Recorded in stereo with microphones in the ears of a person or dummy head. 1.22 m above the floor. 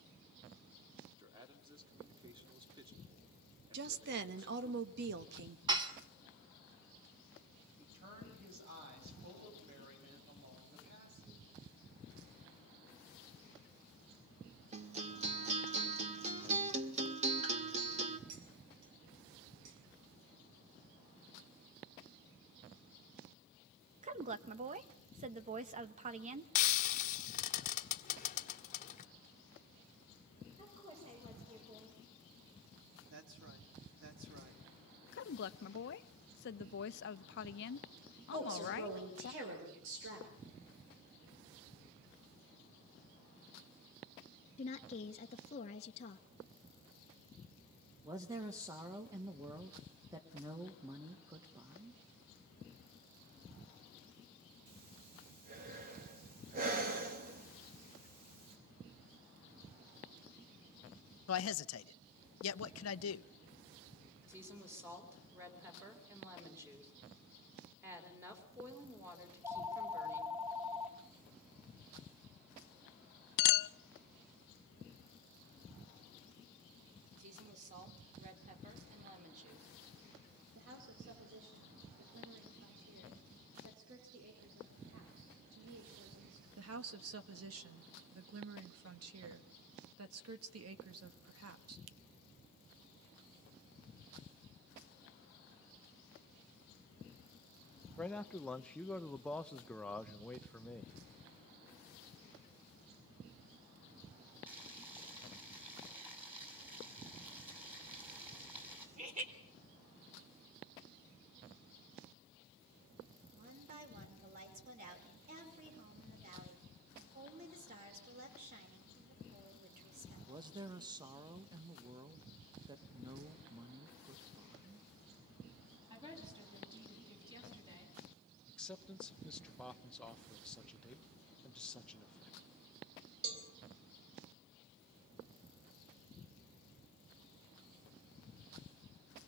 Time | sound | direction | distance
1.2 | a man speaking | 25° right (ahead or behind) | 3.5 m
3.7 | a woman speaking | 60° right (ahead or behind) | 1.4 m
5.7 | dishes clattering | 30° right (ahead or behind) | 1.9 m
7.8 | a woman speaking | 55° right (ahead or behind) | 8.5 m
14.7 | a guitar | 40° right (ahead or behind) | 1.6 m
18.3 | cutlery clinking | 70° right (ahead or behind) | 4 m
24.0 | a woman speaking | 40° right (ahead or behind) | 1.2 m
26.6 | frying | 45° left (ahead or behind) | 1.4 m
30.6 | a woman speaking | 35° right (ahead or behind) | 6 m
33.1 | a man speaking | 75° right (ahead or behind) | 2.5 m
35.1 | a woman speaking | 65° left (ahead or behind) | 0.8 m
38.3 | a woman speaking | 75° right (ahead or behind) | 5 m
44.6 | a woman speaking | 35° left (ahead or behind) | 1.0 m
48.0 | a woman speaking | 15° right (ahead or behind) | 1.4 m
54.7 | breathing | 45° right (ahead or behind) | 1.6 m
61.3 | a man speaking | 80° left | 0.8 m
64.3 | a woman speaking | 15° right (ahead or behind) | 4 m
69.3 | a phone ringing | 10° right (ahead or behind) | 1.8 m
73.4 | a clink | 60° left (ahead or behind) | 0.6 m
77.2 | a woman speaking | 45° right (ahead or behind) | 3 m
80.5 | a woman speaking | 70° right (ahead or behind) | 4.5 m
86.6 | a woman speaking | 80° right | 1.9 m
91.9 | a finger snap | 70° right (ahead or behind) | 0.6 m
98.0 | a man speaking | 10° left (ahead or behind) | 0.6 m
104.5 | boiling | 10° right (ahead or behind) | 6 m
109.0 | laughter | 40° right (ahead or behind) | 3.5 m
113.3 | a woman speaking | 45° right (ahead or behind) | 5 m
120.3 | a woman speaking | 20° right (ahead or behind) | 0.9 m
125.9 | a woman speaking | 30° right (ahead or behind) | 7 m
128.5 | a man speaking | 5° left (ahead or behind) | 0.9 m
133.2 | a cowbell | 30° right (ahead or behind) | 3.5 m